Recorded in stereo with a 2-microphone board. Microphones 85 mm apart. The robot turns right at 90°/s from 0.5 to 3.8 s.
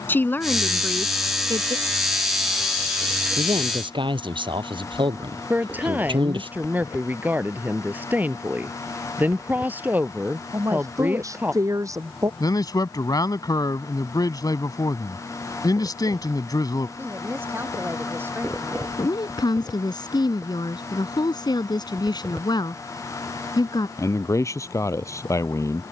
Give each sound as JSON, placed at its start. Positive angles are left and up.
{"t": 0.1, "sound": "a woman speaking", "azimuth_deg": 155}
{"t": 3.4, "sound": "a man speaking", "azimuth_deg": -115}
{"t": 5.5, "sound": "a woman speaking", "side_deg": -20}
{"t": 10.5, "sound": "a woman speaking", "side_deg": -40}
{"t": 12.4, "sound": "a man speaking", "side_deg": 50}
{"t": 17.0, "sound": "a woman speaking", "side_deg": -25}
{"t": 19.0, "sound": "a woman speaking", "side_deg": 55}
{"t": 24.0, "sound": "a man speaking", "side_deg": 35}